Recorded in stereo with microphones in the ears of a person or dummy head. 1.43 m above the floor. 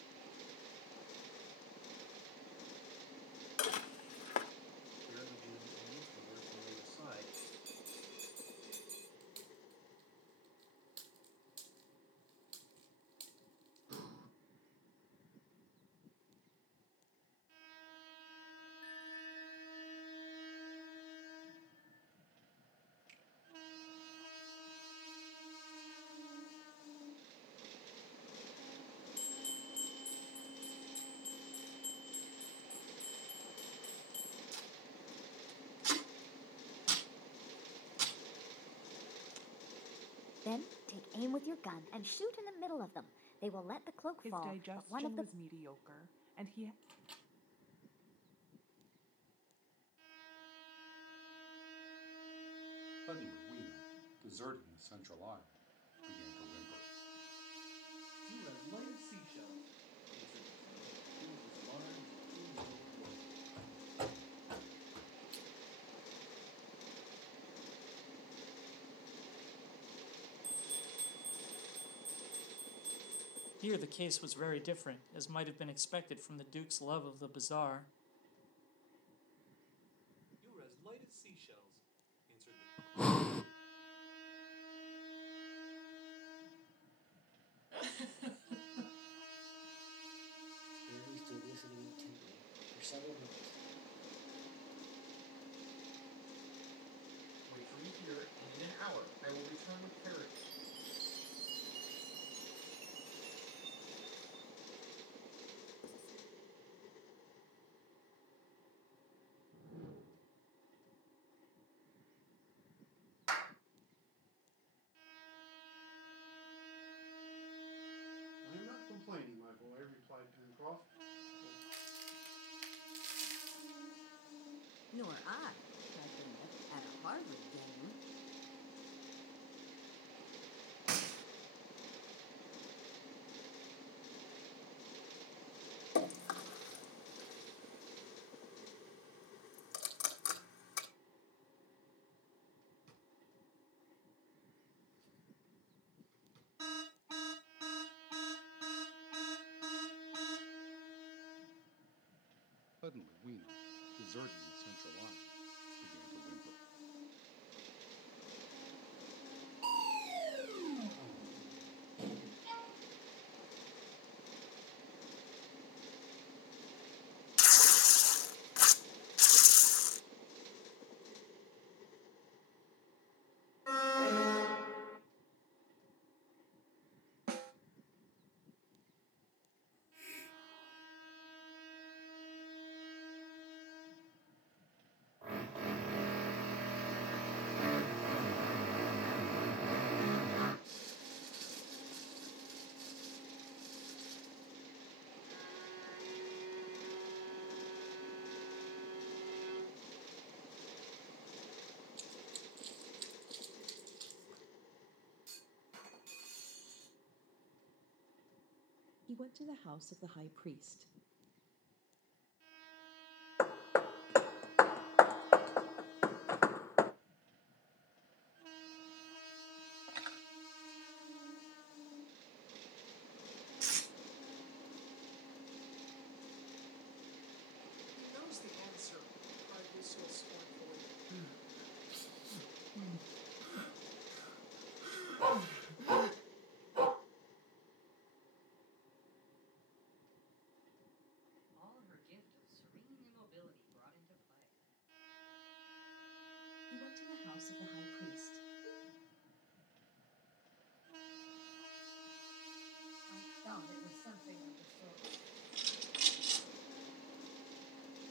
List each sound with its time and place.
3.6 s dishes clattering: 40° left (ahead or behind), 0.9 m
5.1 s a man speaking: 30° right (ahead or behind), 3 m
7.3 s a bell: 35° right (ahead or behind), 8 m
9.2 s a pop: 25° right (ahead or behind), 5 m
13.9 s breathing: 65° right (ahead or behind), 2.5 m
18.8 s a bell: 35° left (ahead or behind), 1.7 m
23.1 s a finger snap: 50° right (ahead or behind), 10 m
29.2 s a bell: 5° left (ahead or behind), 2 m
34.5 s tape being pulled: 80° right, 4 m
40.5 s a woman speaking: 10° left (ahead or behind), 0.7 m
44.2 s a woman speaking: 10° right (ahead or behind), 0.9 m
46.8 s a microwave: 5° right (ahead or behind), 1.9 m
53.1 s a man speaking: 10° right (ahead or behind), 3 m
58.3 s a man speaking: 35° right (ahead or behind), 3 m
62.6 s running footsteps: 30° right (ahead or behind), 6 m; by 65.1 s 25° right (ahead or behind), 8 m
65.3 s scissors: 30° right (ahead or behind), 8.5 m
70.4 s a bell: 25° right (ahead or behind), 9.5 m
73.6 s a man speaking: 50° left (ahead or behind), 1.0 m
80.4 s a man speaking: 25° right (ahead or behind), 3.5 m
82.8 s breathing: 10° left (ahead or behind), 0.7 m
87.7 s a giggle: 65° right (ahead or behind), 3.5 m
90.9 s a man speaking: 35° right (ahead or behind), 5 m
97.5 s a man speaking: 85° right, 5.5 m
100.3 s a chime: 25° right (ahead or behind), 9.5 m
105.8 s writing: 50° left (ahead or behind), 1.9 m
109.5 s a whoosh: 60° right (ahead or behind), 3 m
113.3 s a clap: 80° right, 4.5 m
118.4 s a man speaking: 45° right (ahead or behind), 6 m
121.6 s a crack: 45° right (ahead or behind), 4 m
124.9 s a woman speaking: 70° left (ahead or behind), 0.8 m
130.9 s a gunshot: 55° right (ahead or behind), 0.8 m
135.9 s dripping: 65° left (ahead or behind), 1.8 m
142.9 s a drawer: 60° right (ahead or behind), 6 m
146.6 s an alarm: 20° right (ahead or behind), 3.5 m
152.8 s a man speaking: 50° right (ahead or behind), 0.8 m
159.6 s crushing: 30° right (ahead or behind), 1.7 m
162.4 s a violin: 50° right (ahead or behind), 9.5 m
167.4 s tearing paper: 80° left, 0.6 m
173.7 s an alarm: 15° left (ahead or behind), 2 m
177.3 s a snare drum: 55° right (ahead or behind), 1.2 m
179.7 s a hiss: 20° left (ahead or behind), 1.6 m
185.2 s a drill: 35° right (ahead or behind), 6 m
190.6 s crumpling: 55° right (ahead or behind), 10 m
195.3 s a violin: 60° right (ahead or behind), 3.5 m
202.0 s running footsteps: 35° right (ahead or behind), 3 m; by 204.5 s 20° right (ahead or behind), 5 m
205.3 s a clunk: 45° right (ahead or behind), 5.5 m
209.1 s a woman speaking: 30° right (ahead or behind), 0.7 m
213.4 s hammering: 20° left (ahead or behind), 0.7 m
219.9 s cutlery clinking: 25° right (ahead or behind), 1.7 m
223.6 s tape being pulled: 70° right (ahead or behind), 2.5 m
228.0 s a woman speaking: 65° right (ahead or behind), 5 m
231.1 s crying: 25° right (ahead or behind), 9 m
235.2 s a dog barking: 30° right (ahead or behind), 6 m
241.6 s a man speaking: 45° right (ahead or behind), 7.5 m
246.7 s a woman speaking: 60° right (ahead or behind), 8 m
248.6 s a cowbell: 70° right (ahead or behind), 4.5 m
253.1 s a woman speaking: 30° right (ahead or behind), 7.5 m
255.0 s a rattle: 50° right (ahead or behind), 10 m